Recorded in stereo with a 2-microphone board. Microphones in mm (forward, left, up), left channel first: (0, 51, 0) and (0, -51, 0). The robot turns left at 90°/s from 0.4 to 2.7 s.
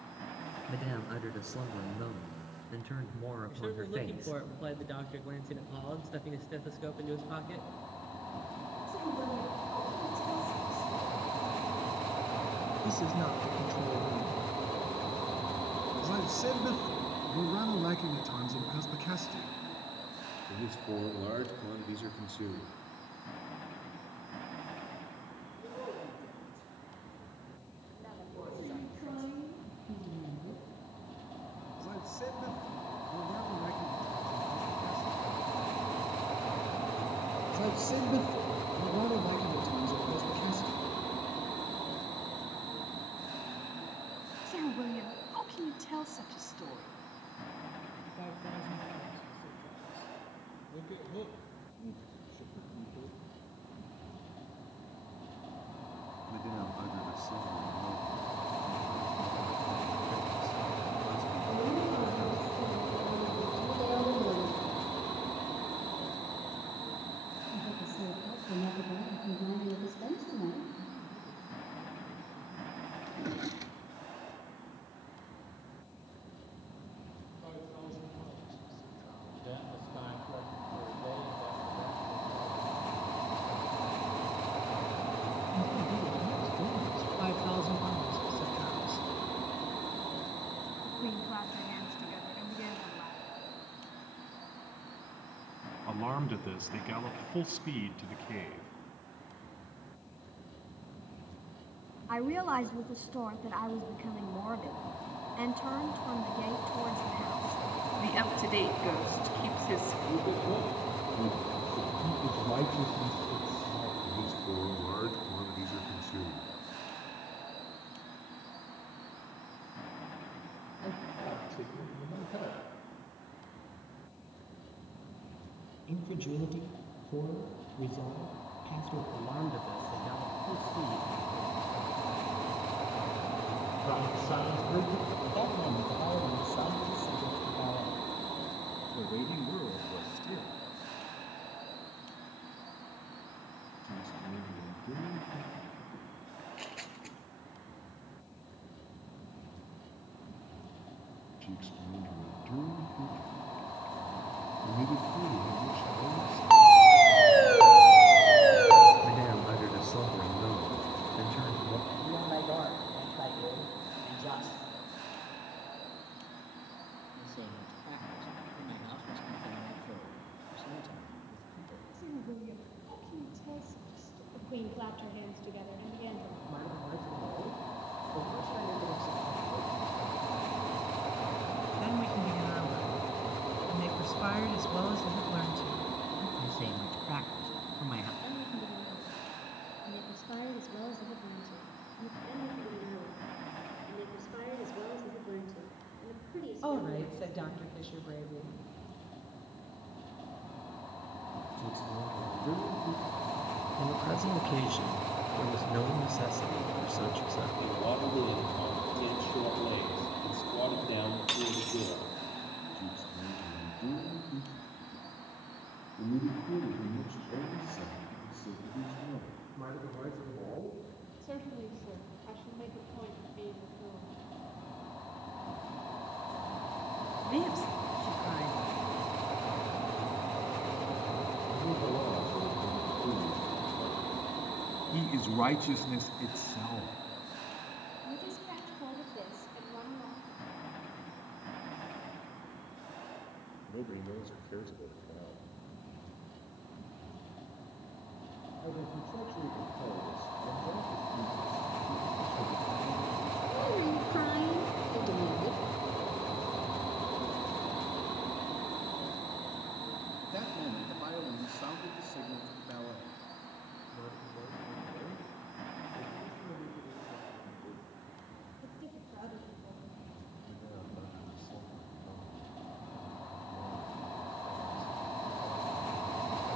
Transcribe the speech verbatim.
Madame uttered a slumbering moan, then turned more upon sure her face. Looking for it, replied the doctor, glancing at Paul and stuffing his stethoscope into his pocket. This is not the control room. As I've said before, your run are lacking at times in perspicacity. It is for large quantities are consumed. As I've said before, your run are lacking at times in perspicacity. As I've said before, your run are lacking at times in perspicacity. Sir William, how can you tell such a story? Five thousand dollars, said Travis. Look at Hook, shivered Rupert. Madame uttered a slumbering moan, and turned more upon her face, clasping her hands to her bosom. I hope the Sir Pet will not go back from dining with his friends tonight. Five thousand dollars, said Travis. Then the sky threatened for a day, and after that for five. And indeed, he was dangerous. Five thousand pounds, said Travis. The Queen clapped her hands together and began to laugh. Alarmed at this, they galloped full speed to the cave. I realized with a start that I was becoming morbid, and turned from the gate towards the house. The up-to-date ghost keeps his... Look at Hook. He is righteousness itself. It is for large quantities are consumed. I have taken it into my head. Incredulity, horror, resolve, passed over. Alarmed at this, they galloped full speed to the cave. Crying silence heard the... At that moment, the paladin resounded his signal to the ballet. The waiting world was still. Tasting the enduring... She explained her enduring hatred for Dick, amid a gurney in which lay... Madame uttered a slumbering moan, then turned more... And be on thy guard against thy ill and just. I say no to practice, for my house must contain my foe, who's in town with people. Sir William, how can you tell such a story? The Queen clapped her hands together and began to... Might have been right for them all, but why should I make an exception of your kind? Then we can begin our work. And they perspired as well as they had learned to. Don't I say much practice, for my house... Then we can begin our work. And they perspired as well as they had learned to. And the... Then we can begin our work. And they perspired as well as they had learned to. And the prettiest... All right, said Doctor Fisher bravely. She explained her enduring hatred for Dick. On the present occasion, there was no necessity for such exception. They waddled in on Dick's short legs and squatted down before the door. She explained her enduring hatred for Dick, amid a gurney in which lay the scepter of the sacred Islam. Might have been right for them all? Certainly, sir. I shall make a point of being at home. Bibbs, she cried. We'll make a law so it can't prove, said Travis. He is righteousness itself. You just catch hold of this and run along with it. Nobody knows or cares about it now. Either through treachery or cowardice, Alexandrus Ducas, the officer of the commanding police... Why are you crying? He demanded. At that moment, the violin sounded the signal to the ballet. Might have been right for them all, but why should I make any exception of your kind? It's different for other people. Madame uttered a slumbering moan, then turned more upon her face, clasping her hands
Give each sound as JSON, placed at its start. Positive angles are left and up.
{"t": 0.7, "sound": "a man speaking", "azimuth_deg": 30, "distance_m": 1.9}
{"t": 3.5, "sound": "a man speaking", "side_deg": -5, "distance_m": 2.5}
{"t": 8.9, "sound": "a woman speaking", "side_deg": -15, "distance_m": 9.5}
{"t": 12.8, "sound": "a woman speaking", "side_deg": -45, "distance_m": 1.8}
{"t": 16.0, "sound": "a man speaking", "side_deg": -35, "distance_m": 1.3}
{"t": 20.5, "sound": "a man speaking", "side_deg": -60, "distance_m": 2.0}
{"t": 25.5, "sound": "a man speaking", "side_deg": -20, "distance_m": 8.5}
{"t": 28.3, "sound": "a woman speaking", "side_deg": -60, "distance_m": 3.5}
{"t": 31.8, "sound": "a man speaking", "side_deg": 30, "distance_m": 3.0}
{"t": 37.5, "sound": "a man speaking", "side_deg": -60, "distance_m": 3.0}
{"t": 44.5, "sound": "a woman speaking", "side_deg": -5, "distance_m": 1.3}
{"t": 48.2, "sound": "a man speaking", "side_deg": 15, "distance_m": 4.0}
{"t": 50.7, "sound": "a man speaking", "side_deg": 55, "distance_m": 2.5}
{"t": 56.3, "sound": "a man speaking", "side_deg": -40, "distance_m": 1.6}
{"t": 61.5, "sound": "a woman speaking", "side_deg": -70, "distance_m": 5.5}
{"t": 63.6, "sound": "a woman speaking", "side_deg": -50, "distance_m": 9.0}
{"t": 67.5, "sound": "a woman speaking", "side_deg": 35, "distance_m": 5.0}
{"t": 70.7, "sound": "a woman speaking", "side_deg": -35, "distance_m": 7.0}
{"t": 73.1, "sound": "a drawer", "side_deg": -40, "distance_m": 1.2}
{"t": 77.4, "sound": "a man speaking", "side_deg": -5, "distance_m": 8.5}
{"t": 79.4, "sound": "a man speaking", "side_deg": -45, "distance_m": 4.5}
{"t": 85.5, "sound": "a woman speaking", "side_deg": -45, "distance_m": 3.5}
{"t": 87.2, "sound": "a man speaking", "side_deg": -15, "distance_m": 1.9}
{"t": 90.8, "sound": "a woman speaking", "side_deg": 30, "distance_m": 1.1}
{"t": 95.9, "sound": "a man speaking", "side_deg": -15, "distance_m": 1.2}
{"t": 102.1, "sound": "a woman speaking", "side_deg": -15, "distance_m": 1.1}
{"t": 108.0, "sound": "a woman speaking", "side_deg": 20, "distance_m": 1.4}
{"t": 110.1, "sound": "a man speaking", "side_deg": 65, "distance_m": 4.0}
{"t": 112.0, "sound": "a man speaking", "side_deg": -10, "distance_m": 3.5}
{"t": 114.0, "sound": "a man speaking", "side_deg": 30, "distance_m": 1.6}
{"t": 120.8, "sound": "a man speaking", "side_deg": 40, "distance_m": 3.5}
{"t": 125.9, "sound": "a man speaking", "side_deg": 70, "distance_m": 4.0}
{"t": 129.1, "sound": "a man speaking", "side_deg": 20, "distance_m": 2.0}
{"t": 133.8, "sound": "a man speaking", "side_deg": 35, "distance_m": 7.0}
{"t": 135.2, "sound": "a man speaking", "side_deg": 75, "distance_m": 4.5}
{"t": 138.9, "sound": "a man speaking", "side_deg": 50, "distance_m": 1.6}
{"t": 143.8, "sound": "a man speaking", "side_deg": 45, "distance_m": 3.0}
{"t": 146.4, "sound": "tearing paper", "side_deg": -5, "distance_m": 2.5}
{"t": 151.4, "sound": "a man speaking", "side_deg": 10, "distance_m": 3.0}
{"t": 156.5, "sound": "a fire alarm", "side_deg": -5, "distance_m": 2.0}
{"t": 159.0, "sound": "a man speaking", "side_deg": 10, "distance_m": 2.5}
{"t": 161.9, "sound": "a man speaking", "side_deg": -40, "distance_m": 7.0}
{"t": 167.2, "sound": "a man speaking", "side_deg": -60, "distance_m": 3.5}
{"t": 171.9, "sound": "a woman speaking", "side_deg": -65, "distance_m": 3.0}
{"t": 174.3, "sound": "a woman speaking", "side_deg": -55, "distance_m": 3.5}
{"t": 176.5, "sound": "a man speaking", "side_deg": -45, "distance_m": 6.5}
{"t": 181.8, "sound": "a woman speaking", "side_deg": -5, "distance_m": 1.4}
{"t": 186.4, "sound": "a man speaking", "side_deg": -20, "distance_m": 1.2}
{"t": 188.2, "sound": "a woman speaking", "side_deg": 55, "distance_m": 3.0}
{"t": 192.3, "sound": "a woman speaking", "side_deg": -50, "distance_m": 2.5}
{"t": 196.6, "sound": "a woman speaking", "side_deg": 5, "distance_m": 5.5}
{"t": 201.6, "sound": "a man speaking", "side_deg": 20, "distance_m": 7.0}
{"t": 203.8, "sound": "a man speaking", "side_deg": -10, "distance_m": 2.0}
{"t": 207.6, "sound": "a man speaking", "side_deg": 60, "distance_m": 4.0}
{"t": 211.3, "sound": "cutlery clinking", "side_deg": 0, "distance_m": 2.5}
{"t": 212.7, "sound": "a man speaking", "side_deg": 60, "distance_m": 5.0}
{"t": 219.6, "sound": "a man speaking", "side_deg": -35, "distance_m": 8.5}
{"t": 221.2, "sound": "a woman speaking", "side_deg": -10, "distance_m": 4.5}
{"t": 227.2, "sound": "a woman speaking", "side_deg": -5, "distance_m": 3.0}
{"t": 231.5, "sound": "a man speaking", "side_deg": 45, "distance_m": 4.0}
{"t": 234.9, "sound": "a man speaking", "side_deg": 20, "distance_m": 1.2}
{"t": 238.0, "sound": "a woman speaking", "side_deg": -30, "distance_m": 5.0}
{"t": 243.7, "sound": "a man speaking", "side_deg": 55, "distance_m": 2.5}
{"t": 248.6, "sound": "a man speaking", "side_deg": 70, "distance_m": 5.0}
{"t": 253.5, "sound": "a woman speaking", "side_deg": 55, "distance_m": 2.5}
{"t": 260.2, "sound": "a man speaking", "side_deg": -50, "distance_m": 2.5}
{"t": 263.9, "sound": "a man speaking", "side_deg": 25, "distance_m": 8.0}
{"t": 268.6, "sound": "a woman speaking", "side_deg": -70, "distance_m": 5.5}
{"t": 270.4, "sound": "a man speaking", "side_deg": 60, "distance_m": 7.5}